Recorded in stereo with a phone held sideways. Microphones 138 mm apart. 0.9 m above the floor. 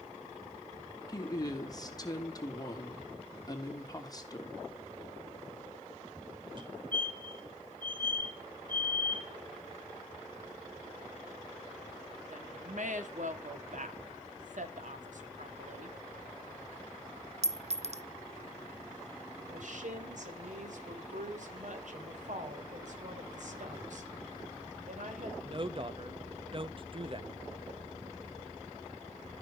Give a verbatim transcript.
He is ten to one, an imposter. You may as well go back, said the officer promptly. The shins and knees were bruised much in the fall against one of the stumps, and I had... No, daughter, don't do that.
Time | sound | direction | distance
1.1 | a woman speaking | 30° left (ahead or behind) | 2.5 m
6.6 | a fire alarm | 35° right (ahead or behind) | 4 m
12.3 | a woman speaking | 65° right (ahead or behind) | 2 m
17.4 | a clink | 50° right (ahead or behind) | 0.6 m
19.5 | a woman speaking | 65° right (ahead or behind) | 3 m
25.4 | a woman speaking | 40° right (ahead or behind) | 0.9 m